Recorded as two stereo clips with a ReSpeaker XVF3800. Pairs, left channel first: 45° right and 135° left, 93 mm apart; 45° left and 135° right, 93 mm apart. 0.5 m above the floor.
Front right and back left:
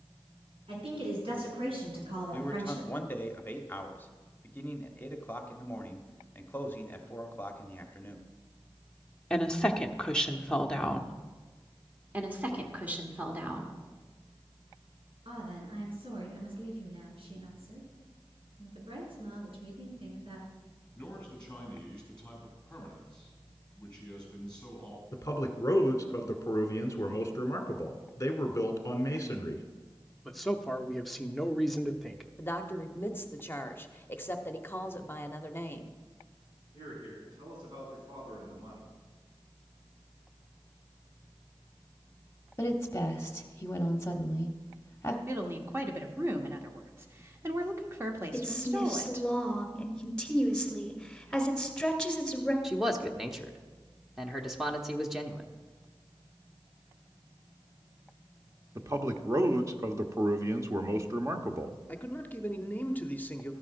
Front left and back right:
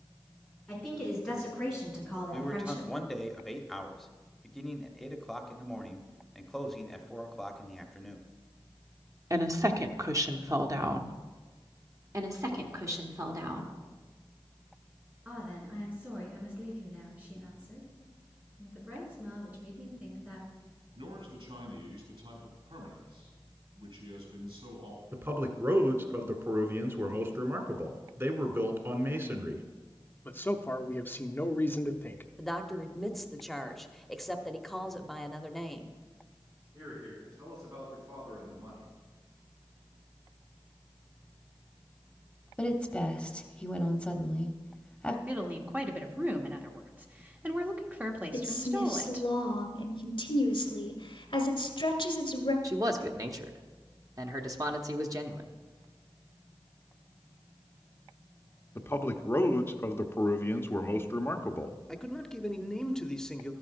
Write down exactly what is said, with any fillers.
I think it is desecration to call We that were tongued friendship. one day of eight hours, beginning at eight o'clock in the morning and closing at four o'clock in the afternoon. And a second cushion fell down. And a second cushion fell down. Ah, then, I am sorry, I must leave you now, she answered, with a bright smile which made me think that nor to the Chinese the type of permanence which he has been so often. The public roads of the Peruvians were most remarkable. They were built on masonry. But so far we have seen no reason to think. The doctor admits the charge, except that he calls it by another name. Here, here, tell us about your father and the money. But it's best, he went on suddenly. I've It'll leave quite a bit of room, in other words, and we're looking for a place it to install it. It's long and continuously, as it stretches its rec- She was good-natured, and her despondency was genuine. The public roads of the Peruvians were most remarkable. I could not give any name to these singular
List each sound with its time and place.
0.7 s a woman speaking: 135° left, 6.5 m; by 2.9 s 150° left, 4.5 m
2.3 s a man speaking: 40° right, 0.9 m
9.3 s a woman speaking: 120° right, 0.8 m
12.1 s a woman speaking: 160° right, 1.5 m
15.2 s a woman speaking: 150° left, 5 m
20.9 s a man speaking: 125° right, 4.5 m
25.1 s a man speaking: 85° right, 1.4 m
30.2 s a man speaking: 40° left, 0.7 m
32.4 s a woman speaking: 40° right, 0.8 m
36.7 s a man speaking: 170° left, 6 m
42.6 s a woman speaking: 25° right, 0.9 m
45.3 s a woman speaking: 170° left, 1.1 m
48.3 s a woman speaking: 40° left, 1.7 m
52.6 s a man speaking: 140° right, 0.9 m
58.8 s a man speaking: 95° left, 0.8 m
61.9 s a man speaking: 30° right, 0.7 m